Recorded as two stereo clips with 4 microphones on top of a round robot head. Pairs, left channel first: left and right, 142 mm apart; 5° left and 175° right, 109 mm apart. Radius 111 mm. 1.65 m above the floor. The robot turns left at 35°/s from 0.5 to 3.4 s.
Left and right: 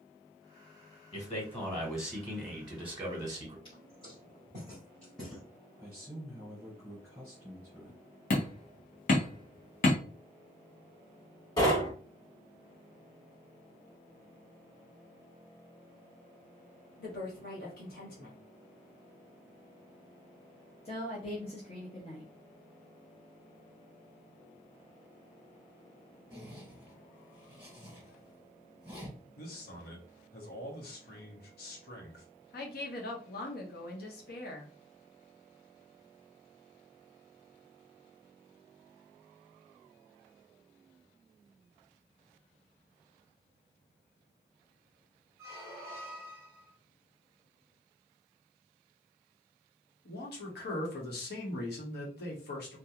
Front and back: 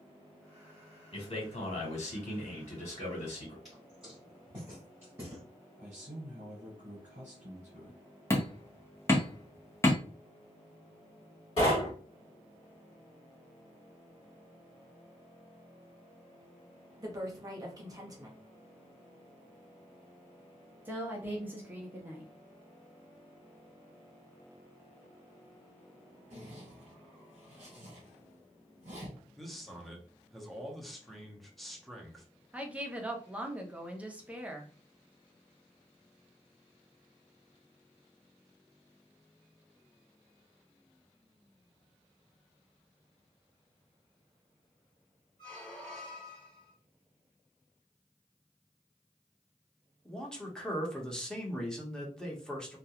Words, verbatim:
If they thought I was seeking aid to discover the secret. I soon, however, grew accustomed to it. The birthright of contentment. So I bade Missus Greedy good night. This sonnet has all the strange strength. I gave it up long ago in despair. Wants recur for the same reason that they first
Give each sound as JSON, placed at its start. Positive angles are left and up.
{"t": 1.1, "sound": "a man speaking", "azimuth_deg": 50, "distance_m": 1.1}
{"t": 3.6, "sound": "footsteps", "azimuth_deg": 100, "distance_m": 1.7}
{"t": 5.8, "sound": "a man speaking", "azimuth_deg": -160, "distance_m": 1.0}
{"t": 8.3, "sound": "hammering", "azimuth_deg": 70, "distance_m": 0.8}
{"t": 11.6, "sound": "knocking", "azimuth_deg": 30, "distance_m": 1.6}
{"t": 17.0, "sound": "a woman speaking", "azimuth_deg": 130, "distance_m": 1.0}
{"t": 20.9, "sound": "a woman speaking", "azimuth_deg": 125, "distance_m": 0.5}
{"t": 26.3, "sound": "a zipper", "azimuth_deg": -160, "distance_m": 1.2}
{"t": 29.4, "sound": "a man speaking", "azimuth_deg": 95, "distance_m": 0.9}
{"t": 32.5, "sound": "a woman speaking", "azimuth_deg": 105, "distance_m": 0.8}
{"t": 45.4, "sound": "a squeak", "azimuth_deg": -40, "distance_m": 0.9}
{"t": 50.0, "sound": "a man speaking", "azimuth_deg": 90, "distance_m": 1.0}